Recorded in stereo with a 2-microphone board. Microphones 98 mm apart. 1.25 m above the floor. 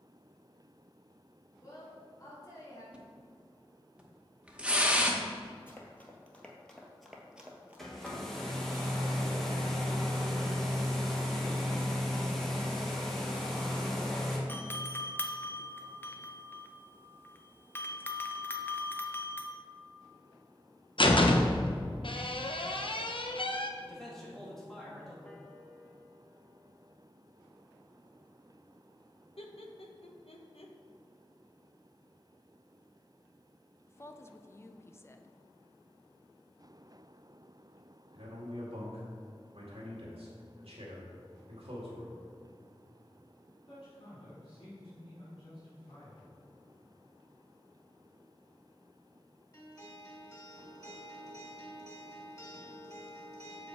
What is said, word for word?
fault is with you, he said. I had only a bunk, my tiny desk, a chair, and clothes room. Such conduct seemed to be unjustifiable.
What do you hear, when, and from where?
1.6 s a woman speaking: 40° left (ahead or behind), 3 m
2.9 s a splash: 10° right (ahead or behind), 0.9 m
5.7 s running footsteps: 20° left (ahead or behind), 1.5 m; by 8.8 s 30° right (ahead or behind), 1.4 m
7.8 s a hair dryer: 5° left (ahead or behind), 1.2 m
14.5 s a doorbell: 20° left (ahead or behind), 0.7 m
21.0 s a door slam: 60° left (ahead or behind), 0.7 m
23.8 s a man speaking: 5° left (ahead or behind), 2 m
25.2 s a piano: 15° left (ahead or behind), 0.8 m
29.4 s laughter: 80° left, 0.9 m
33.9 s a woman speaking: 25° left (ahead or behind), 0.5 m
38.1 s a man speaking: 80° right, 2.5 m
43.7 s a man speaking: 75° left (ahead or behind), 2.5 m
49.5 s a guitar: 35° left (ahead or behind), 2 m